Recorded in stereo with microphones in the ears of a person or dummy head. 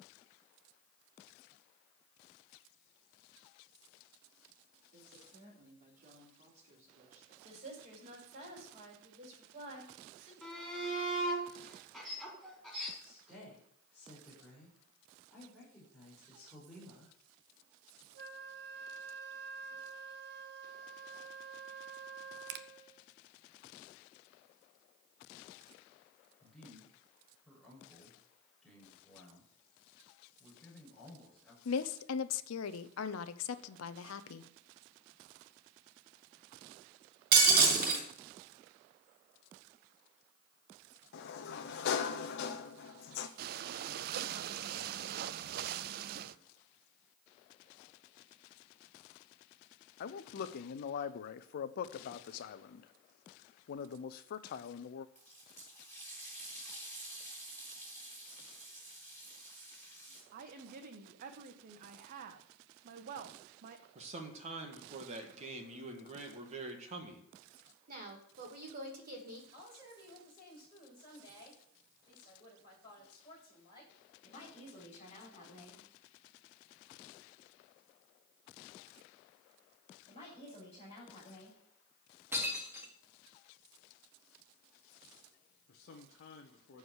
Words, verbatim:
This is apparently by John Foster's edition. The sister is not satisfied with this reply. Stay, said the gray. I recognize this Holima. B, her uncle, James Blount, was getting almost after mist and obscurity are not accepted by the happy. I went looking in the library for a book about this island, one of the most fertile in the world. I am giving you everything I have, my wealth, my... For some time before that game, you and Grant were very chummy. Now, what were you going to give me? I'll serve you with the same spoon someday. At least I would if I thought it sportsmanlike. It might easily turn out that way. It might easily turn out that way. For some time before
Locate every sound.
4.9 s a woman speaking: 50° right (ahead or behind), 4 m
7.4 s a woman speaking: 40° right (ahead or behind), 5 m
10.4 s a shout: centre (ahead or behind), 4.5 m
13.0 s a woman speaking: centre (ahead or behind), 6 m
18.1 s a flute: 60° right (ahead or behind), 0.9 m
22.5 s a finger snap: 70° right (ahead or behind), 0.6 m
26.4 s a man speaking: 5° left (ahead or behind), 7.5 m
31.6 s a woman speaking: 85° left, 0.8 m
37.3 s breaking glass: 50° right (ahead or behind), 5.5 m
41.1 s a sliding door: 65° left (ahead or behind), 0.9 m
43.4 s breathing: 55° right (ahead or behind), 0.5 m
50.0 s a man speaking: 55° left (ahead or behind), 0.7 m
55.1 s a running tap: 5° left (ahead or behind), 3.5 m
60.3 s a woman speaking: 60° right (ahead or behind), 1.2 m
64.0 s a man speaking: 40° right (ahead or behind), 1.7 m
67.9 s a woman speaking: 55° right (ahead or behind), 2.5 m
69.5 s a woman speaking: 20° left (ahead or behind), 7.5 m
74.2 s a woman speaking: 40° left (ahead or behind), 5.5 m
80.1 s a woman speaking: 35° left (ahead or behind), 6.5 m
82.3 s breaking glass: 15° right (ahead or behind), 1.8 m
85.7 s a man speaking: 55° left (ahead or behind), 1.1 m